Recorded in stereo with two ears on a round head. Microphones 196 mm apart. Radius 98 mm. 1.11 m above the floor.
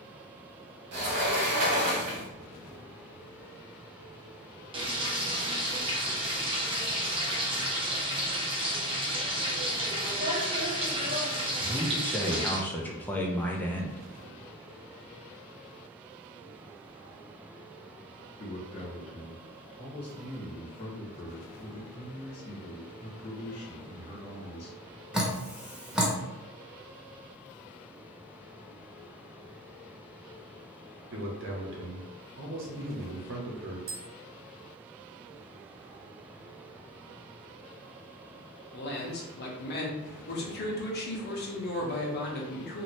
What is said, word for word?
Who would say how such a play might end? He looked down at him, almost kneeling in front of her, with a curious look of approbation in her eyes. He looked down at him, almost kneeling in front of her. Lands, like men, were secured to a chief or seigneur by a bond of mutual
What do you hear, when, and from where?
0.9 s a sliding door: 80° right, 1.1 m
4.7 s frying: 25° right (ahead or behind), 0.9 m
11.6 s a man speaking: 10° left (ahead or behind), 0.6 m
18.4 s a man speaking: 25° left (ahead or behind), 1.7 m
25.1 s dripping: 5° right (ahead or behind), 0.6 m
31.1 s a man speaking: 60° right (ahead or behind), 0.9 m
33.9 s tapping: 40° right (ahead or behind), 1.3 m
38.7 s a man speaking: 50° left (ahead or behind), 1.1 m